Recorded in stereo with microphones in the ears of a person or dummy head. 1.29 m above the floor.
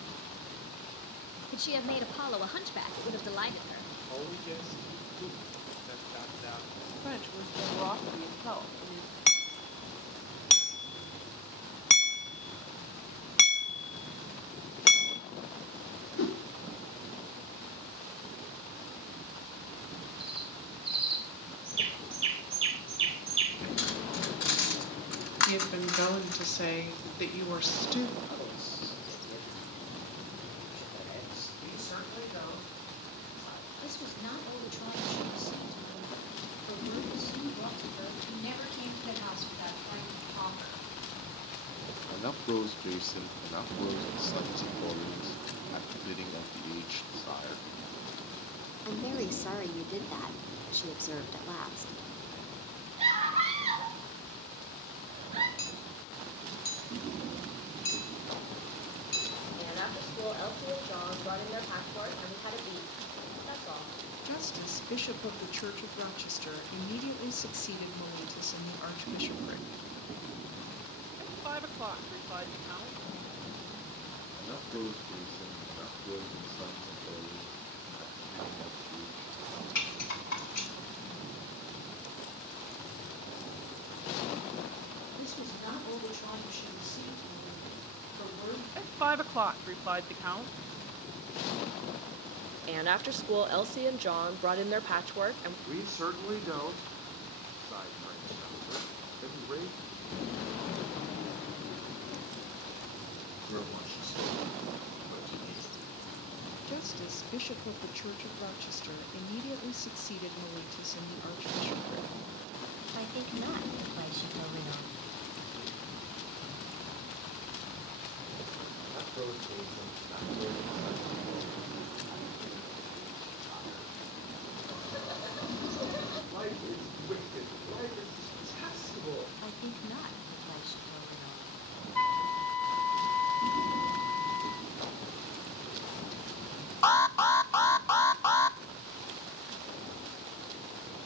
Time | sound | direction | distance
1.5 | a woman speaking | 70° left (ahead or behind) | 0.8 m
4.1 | a man speaking | 20° left (ahead or behind) | 1.3 m
7.0 | a woman speaking | 10° left (ahead or behind) | 1.6 m
9.3 | hammering | 40° left (ahead or behind) | 1.2 m
16.2 | a whoosh | 65° left (ahead or behind) | 1.3 m
20.2 | a bird | 25° right (ahead or behind) | 1.3 m
23.8 | cutlery clinking | 65° left (ahead or behind) | 1.6 m
25.5 | a woman speaking | 55° left (ahead or behind) | 3 m
28.3 | a man speaking | 40° left (ahead or behind) | 3.5 m
31.6 | a man speaking | 45° left (ahead or behind) | 7 m
33.8 | a woman speaking | 50° left (ahead or behind) | 3.5 m
38.3 | a woman speaking | 70° left (ahead or behind) | 7 m
42.1 | a man speaking | 25° left (ahead or behind) | 0.8 m
48.9 | a woman speaking | 10° left (ahead or behind) | 0.9 m
53.0 | a scream | 30° right (ahead or behind) | 2.5 m
55.6 | hammering | 60° left (ahead or behind) | 4 m
59.6 | a woman speaking | 25° left (ahead or behind) | 3.5 m
64.2 | a woman speaking | 65° left (ahead or behind) | 1.5 m
71.2 | a woman speaking | 15° right (ahead or behind) | 0.7 m
74.3 | a man speaking | 5° left (ahead or behind) | 2.5 m
79.8 | a rattle | 75° left (ahead or behind) | 7 m
85.2 | a woman speaking | 45° left (ahead or behind) | 4.5 m
88.8 | a woman speaking | 10° right (ahead or behind) | 0.6 m
92.7 | a woman speaking | 40° right (ahead or behind) | 0.5 m
95.7 | a man speaking | 10° right (ahead or behind) | 1.2 m
98.7 | a gunshot | 25° left (ahead or behind) | 3.5 m
103.5 | a man speaking | 85° left | 4.5 m
106.7 | a woman speaking | 40° left (ahead or behind) | 0.8 m
113.0 | a woman speaking | 40° right (ahead or behind) | 1.0 m
118.8 | a man speaking | 20° right (ahead or behind) | 5.5 m
124.6 | laughter | 20° left (ahead or behind) | 3 m
126.3 | a woman speaking | centre (ahead or behind) | 3 m
129.4 | a woman speaking | 60° left (ahead or behind) | 1.2 m
131.9 | a flute | 10° left (ahead or behind) | 0.8 m
136.8 | an alarm | 20° left (ahead or behind) | 0.6 m